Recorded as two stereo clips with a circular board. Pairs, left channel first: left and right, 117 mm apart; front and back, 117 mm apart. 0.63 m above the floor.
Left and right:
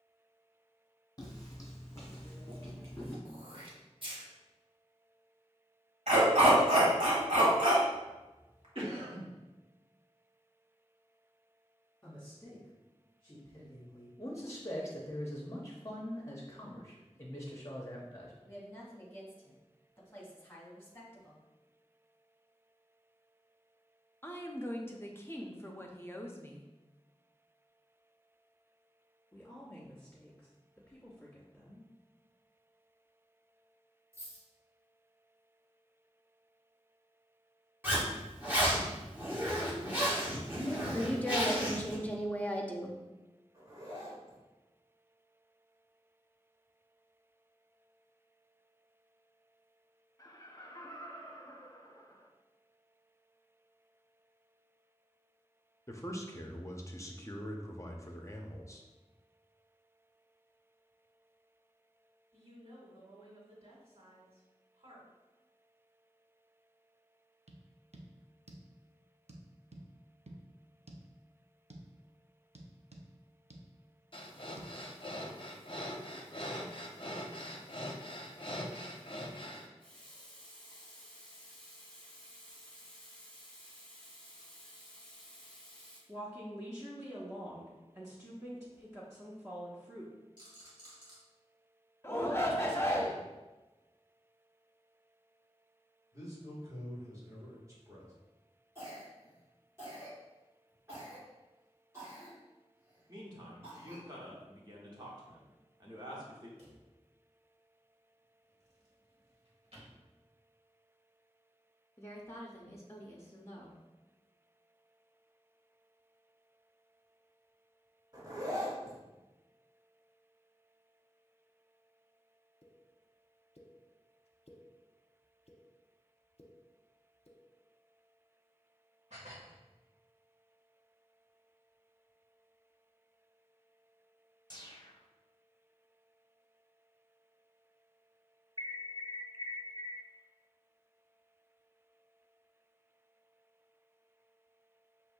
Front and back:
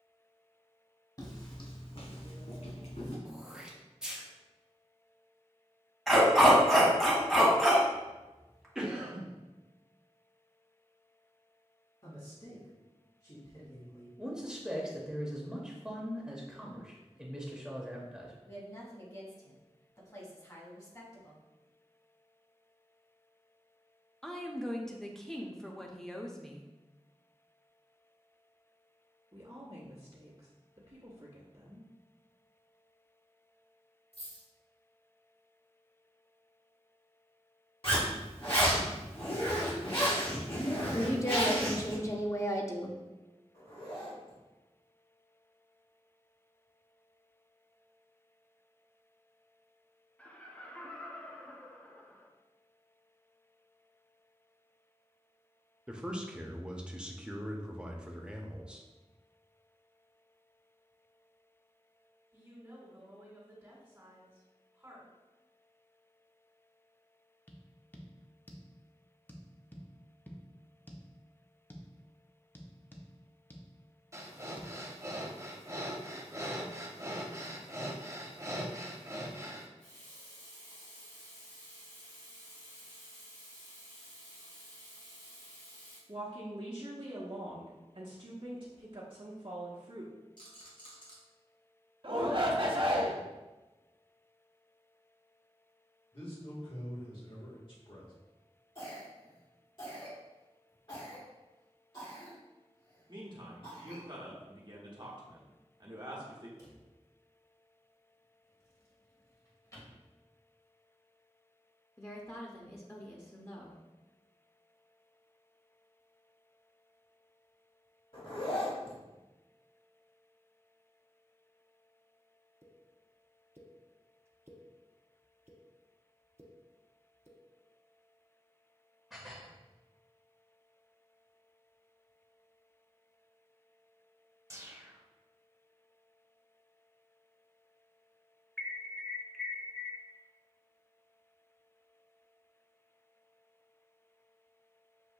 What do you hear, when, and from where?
1.2 s footsteps: 50° left, 0.9 m; by 3.1 s 15° left, 2.5 m
3.2 s throat clearing: 100° right, 0.9 m
6.1 s a dog barking: 90° right, 1.4 m
8.8 s a cough: 100° right, 1.4 m
12.0 s a man speaking: 25° left, 1.6 m
14.2 s a man speaking: 100° left, 0.7 m
18.4 s a woman speaking: 35° left, 1.3 m
24.2 s a woman speaking: 80° left, 0.5 m
29.3 s a woman speaking: 150° left, 1.3 m
34.1 s a dropped coin: 25° right, 2 m
37.8 s a zipper: 20° right, 1.7 m
41.0 s a woman speaking: 25° left, 0.6 m
43.5 s a zipper: 30° right, 2 m
50.2 s laughter: 70° left, 0.6 m
55.9 s a man speaking: 110° left, 0.6 m
62.3 s a woman speaking: 110° right, 2 m
67.5 s tapping: 75° right, 0.5 m
74.1 s breathing: 120° left, 0.6 m
79.8 s a running tap: 5° left, 1.8 m
86.1 s a woman speaking: 150° right, 0.8 m
90.4 s a rattle: 45° right, 1.7 m
92.0 s a shout: 155° left, 0.9 m
96.1 s a man speaking: 35° right, 2.0 m
98.8 s a cough: 30° right, 1.9 m
103.1 s a man speaking: 140° right, 1.2 m
106.6 s a drawer: 65° right, 1.6 m
112.0 s a woman speaking: 50° left, 0.6 m
118.1 s a zipper: 35° right, 0.9 m
122.6 s a pop: 115° left, 0.6 m
129.1 s dishes clattering: 90° right, 1.4 m
134.5 s a whoosh: 125° left, 0.5 m
138.6 s an alarm: 85° right, 0.5 m